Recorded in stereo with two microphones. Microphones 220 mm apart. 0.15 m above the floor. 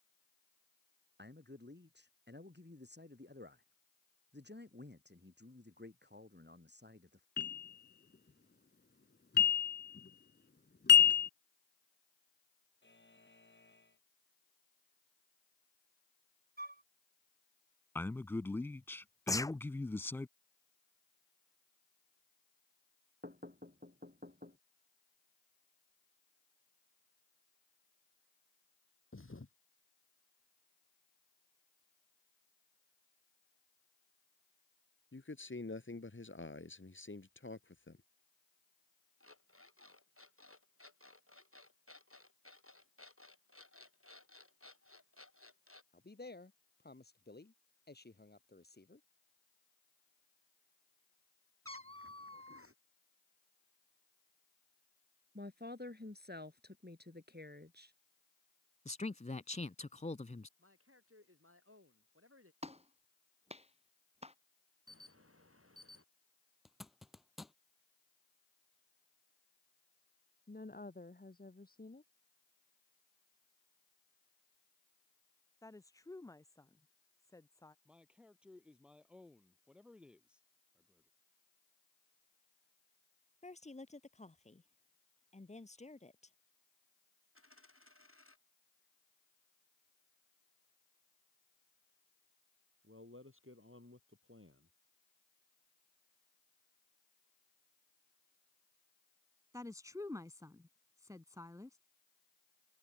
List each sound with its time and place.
1.2 s a man speaking: 50° right (ahead or behind)
7.4 s a bell: 50° left (ahead or behind)
12.8 s a buzzer: 55° left (ahead or behind)
16.6 s a flute: 45° right (ahead or behind)
17.9 s a man speaking: 10° left (ahead or behind)
19.3 s a gunshot: 15° left (ahead or behind)
23.2 s knocking: 45° right (ahead or behind)
29.1 s a thud: 70° left (ahead or behind)
35.1 s a man speaking: 65° left (ahead or behind)
39.2 s an alarm clock: 80° right
45.9 s a man speaking: 50° left (ahead or behind)
51.6 s a cat meowing: 80° right
55.4 s a woman speaking: 50° right (ahead or behind)
58.9 s a man speaking: 30° left (ahead or behind)
60.6 s a man speaking: 75° right (ahead or behind)
62.6 s a clap: 30° right (ahead or behind)
64.9 s an alarm: 80° right
66.7 s a zipper: centre (ahead or behind)
70.5 s a woman speaking: 45° left (ahead or behind)
75.6 s a woman speaking: 15° left (ahead or behind)
77.8 s a man speaking: 5° right (ahead or behind)
83.4 s a woman speaking: 30° left (ahead or behind)
87.3 s a dropped coin: 75° right (ahead or behind)
92.8 s a man speaking: 70° right (ahead or behind)
99.5 s a woman speaking: 15° right (ahead or behind)